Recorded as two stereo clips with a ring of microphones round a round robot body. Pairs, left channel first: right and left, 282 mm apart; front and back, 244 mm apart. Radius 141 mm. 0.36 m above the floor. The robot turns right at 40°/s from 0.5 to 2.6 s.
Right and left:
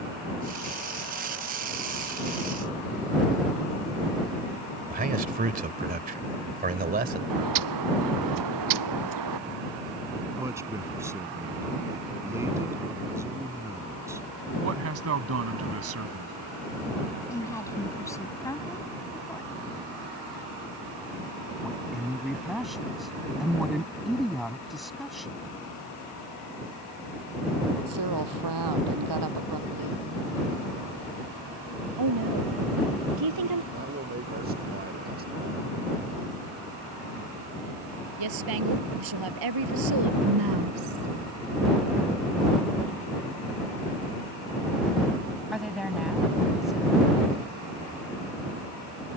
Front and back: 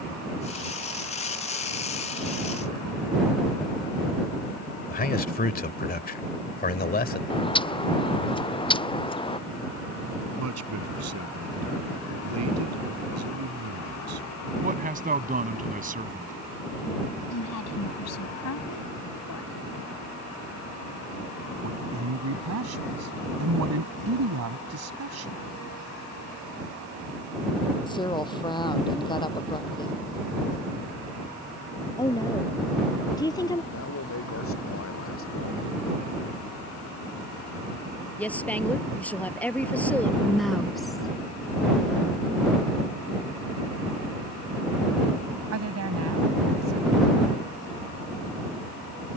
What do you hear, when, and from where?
4.9 s a man speaking: 40° left
7.3 s a bird: 70° left
10.3 s a man speaking: 170° left
14.6 s a man speaking: 125° left
17.3 s a woman speaking: 10° right
21.6 s a man speaking: straight behind
27.9 s a woman speaking: 70° left
32.0 s a woman speaking: 75° left
33.7 s a man speaking: 30° left
38.2 s a woman speaking: 85° left
40.2 s a woman speaking: 90° left
45.5 s a woman speaking: straight behind